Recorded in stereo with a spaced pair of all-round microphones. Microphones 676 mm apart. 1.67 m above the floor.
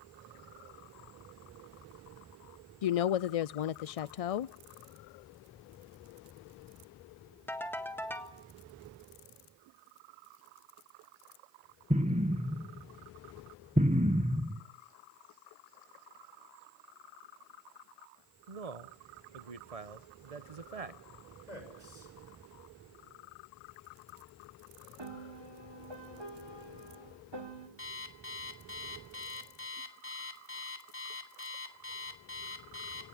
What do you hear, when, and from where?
2.8 s a woman speaking: 60° left (ahead or behind), 0.5 m
7.5 s a ringtone: 5° left (ahead or behind), 1.6 m
11.9 s an explosion: 10° right (ahead or behind), 1.0 m
18.5 s a man speaking: 60° right (ahead or behind), 0.9 m
21.5 s a man speaking: 85° left, 7 m
25.0 s a piano: 40° right (ahead or behind), 1.6 m
27.8 s an alarm clock: 15° left (ahead or behind), 2.5 m